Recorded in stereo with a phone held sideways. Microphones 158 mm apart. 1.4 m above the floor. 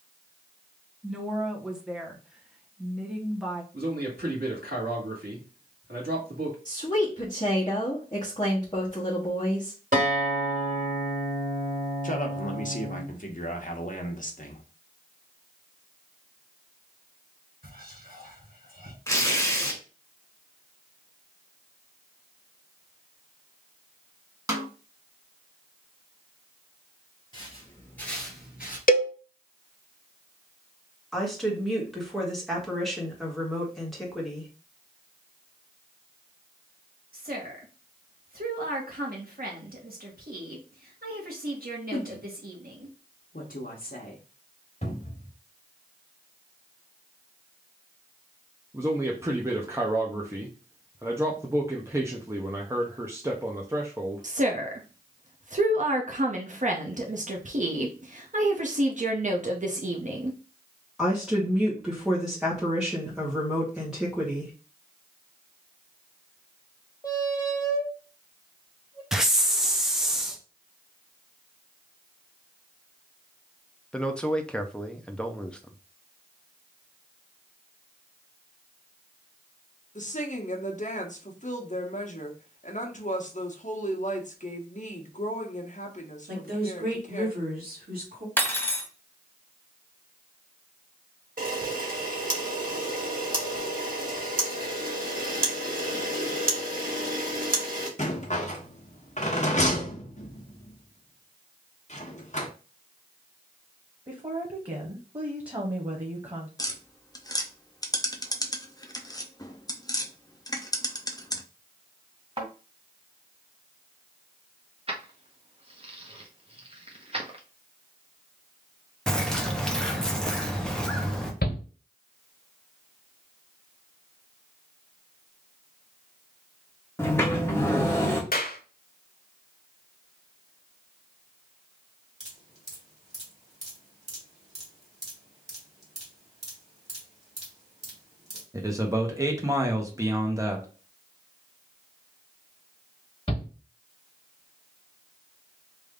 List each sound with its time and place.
1.0 s a woman speaking: 5° right (ahead or behind), 0.9 m
3.7 s a man speaking: 75° right (ahead or behind), 1.9 m
6.7 s a woman speaking: 25° left (ahead or behind), 1.1 m
9.9 s a guitar: 55° right (ahead or behind), 2 m
12.0 s a man speaking: 55° left (ahead or behind), 0.9 m
17.6 s whispering: 70° right (ahead or behind), 1.7 m
19.1 s tearing paper: 20° left (ahead or behind), 1.2 m
24.5 s a snare drum: 20° right (ahead or behind), 1.0 m
27.3 s footsteps: 25° left (ahead or behind), 1.6 m; by 28.8 s 15° right (ahead or behind), 1.4 m
28.9 s a cowbell: 60° left (ahead or behind), 0.6 m
31.1 s a woman speaking: centre (ahead or behind), 1.5 m
37.1 s a woman speaking: 70° right (ahead or behind), 1.4 m
41.9 s a woman speaking: 60° left (ahead or behind), 0.9 m
44.8 s a cupboard door: 45° left (ahead or behind), 1.4 m
48.7 s a man speaking: 15° right (ahead or behind), 0.6 m
54.2 s a woman speaking: 50° right (ahead or behind), 0.6 m
61.0 s a woman speaking: 5° right (ahead or behind), 1.1 m
67.0 s a squeak: 20° left (ahead or behind), 0.8 m
69.1 s a hiss: 5° right (ahead or behind), 0.6 m
73.9 s a man speaking: 5° left (ahead or behind), 0.6 m
80.0 s a woman speaking: 50° left (ahead or behind), 0.9 m
86.3 s a woman speaking: 70° right (ahead or behind), 2 m
88.4 s cutlery clinking: 10° left (ahead or behind), 0.7 m
91.4 s a camera shutter: 60° right (ahead or behind), 1.4 m
98.0 s a rattle: 45° left (ahead or behind), 1.0 m
104.1 s a woman speaking: 35° right (ahead or behind), 0.8 m
106.6 s tapping: 25° left (ahead or behind), 0.6 m
112.4 s a thud: 35° right (ahead or behind), 2 m
114.9 s keys jangling: 35° right (ahead or behind), 0.8 m
119.1 s a bird: 5° left (ahead or behind), 0.7 m
121.4 s a shout: 80° left, 1.2 m
127.0 s a sliding door: 15° left (ahead or behind), 0.8 m
128.3 s a clap: 70° left (ahead or behind), 0.5 m
132.2 s dripping: 45° right (ahead or behind), 1.5 m
138.5 s a man speaking: 20° right (ahead or behind), 1.0 m
143.3 s a shout: 30° left (ahead or behind), 1.6 m